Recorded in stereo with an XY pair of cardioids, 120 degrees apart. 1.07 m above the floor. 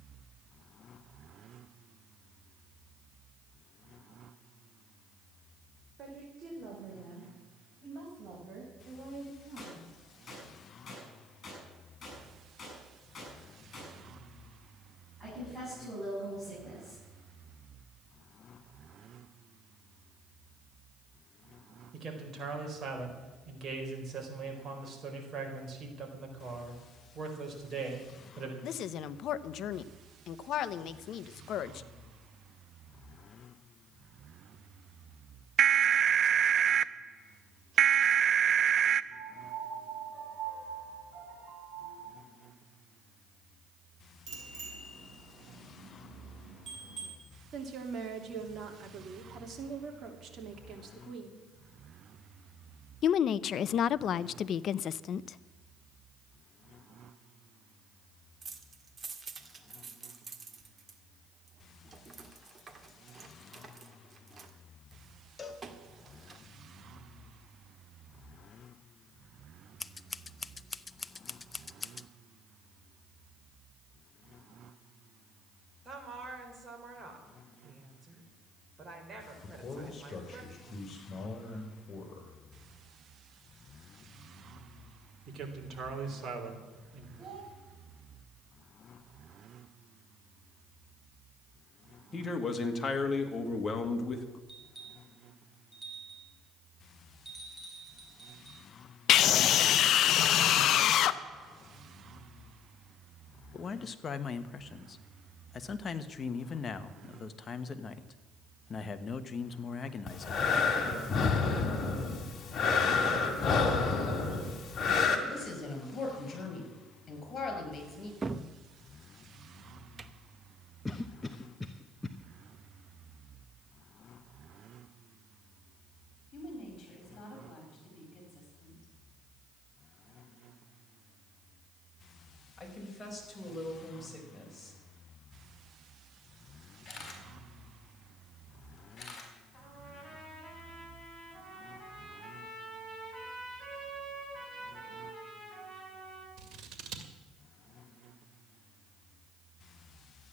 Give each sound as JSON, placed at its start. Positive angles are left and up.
{"t": 6.0, "sound": "a woman speaking", "azimuth_deg": -40, "distance_m": 4.0}
{"t": 9.6, "sound": "a gunshot", "azimuth_deg": 40, "distance_m": 7.5}
{"t": 15.2, "sound": "a woman speaking", "azimuth_deg": -5, "distance_m": 8.5}
{"t": 21.9, "sound": "a man speaking", "azimuth_deg": -40, "distance_m": 4.5}
{"t": 28.6, "sound": "a woman speaking", "azimuth_deg": 65, "distance_m": 0.8}
{"t": 35.6, "sound": "an alarm", "azimuth_deg": -50, "distance_m": 0.6}
{"t": 39.1, "sound": "a piano", "azimuth_deg": -20, "distance_m": 9.0}
{"t": 44.3, "sound": "a bicycle bell", "azimuth_deg": -25, "distance_m": 7.5}
{"t": 47.5, "sound": "a woman speaking", "azimuth_deg": -50, "distance_m": 3.0}
{"t": 53.0, "sound": "a woman speaking", "azimuth_deg": 55, "distance_m": 0.5}
{"t": 58.4, "sound": "keys jangling", "azimuth_deg": -30, "distance_m": 1.7}
{"t": 65.4, "sound": "a cowbell", "azimuth_deg": 30, "distance_m": 1.4}
{"t": 69.8, "sound": "scissors", "azimuth_deg": 25, "distance_m": 0.5}
{"t": 75.8, "sound": "a woman speaking", "azimuth_deg": -20, "distance_m": 4.0}
{"t": 79.4, "sound": "a man speaking", "azimuth_deg": 45, "distance_m": 5.5}
{"t": 85.3, "sound": "a man speaking", "azimuth_deg": -45, "distance_m": 3.5}
{"t": 87.2, "sound": "a child speaking", "azimuth_deg": -40, "distance_m": 4.5}
{"t": 92.1, "sound": "a man speaking", "azimuth_deg": 35, "distance_m": 2.0}
{"t": 94.5, "sound": "a bell", "azimuth_deg": -5, "distance_m": 4.0}
{"t": 99.1, "sound": "a scream", "azimuth_deg": 65, "distance_m": 0.8}
{"t": 103.5, "sound": "a man speaking", "azimuth_deg": 40, "distance_m": 1.1}
{"t": 110.1, "sound": "breathing", "azimuth_deg": 50, "distance_m": 2.5}
{"t": 115.3, "sound": "a woman speaking", "azimuth_deg": 45, "distance_m": 5.5}
{"t": 118.2, "sound": "a cupboard door", "azimuth_deg": -20, "distance_m": 0.9}
{"t": 120.8, "sound": "a cough", "azimuth_deg": 15, "distance_m": 0.8}
{"t": 126.3, "sound": "a woman speaking", "azimuth_deg": 45, "distance_m": 4.0}
{"t": 132.6, "sound": "a woman speaking", "azimuth_deg": 20, "distance_m": 5.0}
{"t": 136.8, "sound": "a camera shutter", "azimuth_deg": 35, "distance_m": 4.5}
{"t": 139.5, "sound": "a trumpet", "azimuth_deg": 10, "distance_m": 5.5}
{"t": 146.4, "sound": "scissors", "azimuth_deg": -70, "distance_m": 2.0}